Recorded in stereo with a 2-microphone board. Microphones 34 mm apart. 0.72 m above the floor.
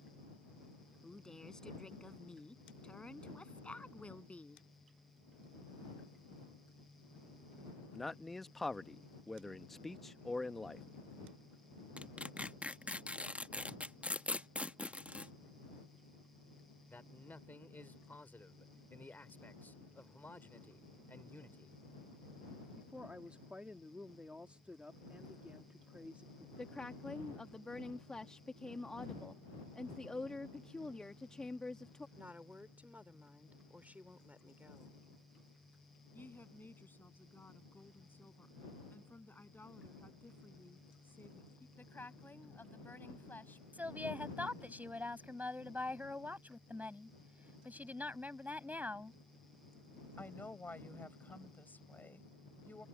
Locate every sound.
1.0 s a woman speaking: 15° left (ahead or behind); by 4.7 s 45° left (ahead or behind)
7.9 s a man speaking: 5° left (ahead or behind)
12.0 s tearing paper: 40° right (ahead or behind)
16.9 s a man speaking: 70° left (ahead or behind)
22.8 s a woman speaking: 40° right (ahead or behind)
26.6 s a woman speaking: 25° left (ahead or behind)
32.2 s a woman speaking: 55° right (ahead or behind)
36.1 s a woman speaking: 85° left
41.8 s a woman speaking: 80° left
43.7 s a woman speaking: 55° right (ahead or behind)
50.2 s a woman speaking: 65° left (ahead or behind)